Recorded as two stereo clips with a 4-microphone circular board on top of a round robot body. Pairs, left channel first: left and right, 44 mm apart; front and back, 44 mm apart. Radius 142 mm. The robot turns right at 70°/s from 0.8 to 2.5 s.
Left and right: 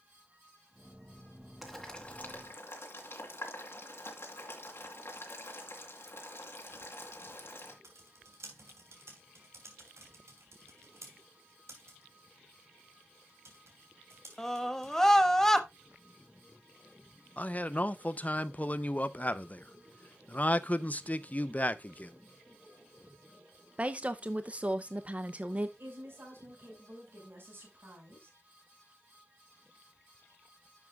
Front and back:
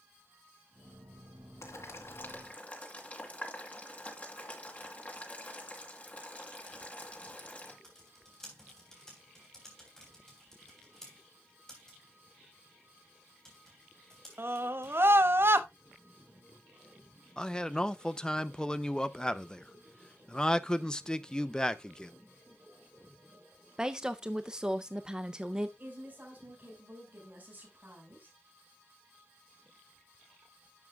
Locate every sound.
1.6 s boiling: 5° right, 2.5 m; by 7.7 s 55° left, 2.5 m
7.8 s typing on a keyboard: 80° right, 3 m
14.4 s a scream: 170° left, 1.5 m
17.4 s a man speaking: 65° left, 0.8 m
23.8 s a woman speaking: 120° right, 0.9 m
25.8 s a woman speaking: 125° right, 6 m